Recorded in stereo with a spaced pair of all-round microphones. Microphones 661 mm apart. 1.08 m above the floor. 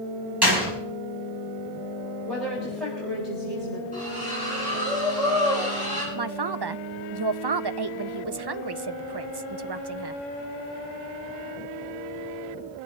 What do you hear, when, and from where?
0.4 s a door slam: 35° right (ahead or behind), 5.5 m
2.2 s a woman speaking: 60° right (ahead or behind), 5 m
3.9 s a splash: 10° right (ahead or behind), 10 m
6.2 s a man speaking: 40° right (ahead or behind), 0.5 m